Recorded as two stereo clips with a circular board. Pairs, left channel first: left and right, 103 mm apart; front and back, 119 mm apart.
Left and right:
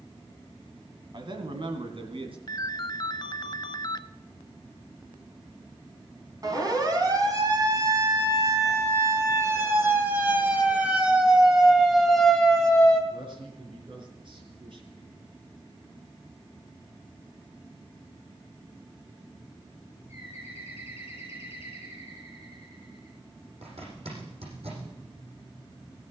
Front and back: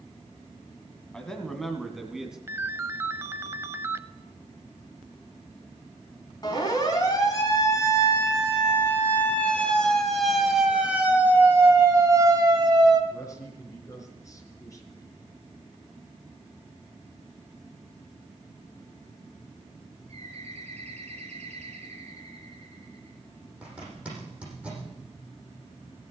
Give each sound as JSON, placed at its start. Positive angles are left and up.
{"t": 1.1, "sound": "a man speaking", "azimuth_deg": -80, "distance_m": 1.8}
{"t": 2.5, "sound": "a ringtone", "azimuth_deg": 120, "distance_m": 0.5}
{"t": 6.4, "sound": "a siren", "azimuth_deg": -45, "distance_m": 3.5}
{"t": 13.1, "sound": "a man speaking", "azimuth_deg": -60, "distance_m": 4.5}
{"t": 20.1, "sound": "a bird", "azimuth_deg": -155, "distance_m": 6.5}
{"t": 23.6, "sound": "a zipper", "azimuth_deg": -100, "distance_m": 9.0}